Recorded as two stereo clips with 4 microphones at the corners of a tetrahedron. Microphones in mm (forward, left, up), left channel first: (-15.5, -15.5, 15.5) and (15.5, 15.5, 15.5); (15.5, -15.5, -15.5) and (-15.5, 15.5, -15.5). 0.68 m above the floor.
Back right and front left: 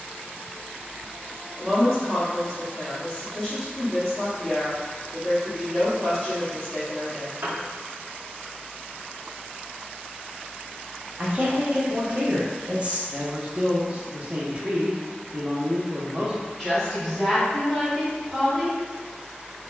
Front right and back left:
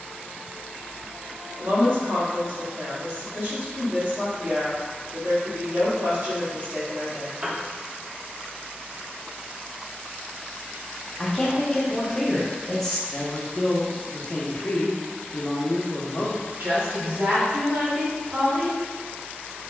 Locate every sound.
1.6 s a woman speaking: 115° left, 1.4 m
7.4 s a piano: 60° left, 0.5 m
11.2 s a woman speaking: 30° left, 0.8 m
13.1 s a man speaking: 5° left, 0.7 m
16.6 s a woman speaking: 135° left, 2.0 m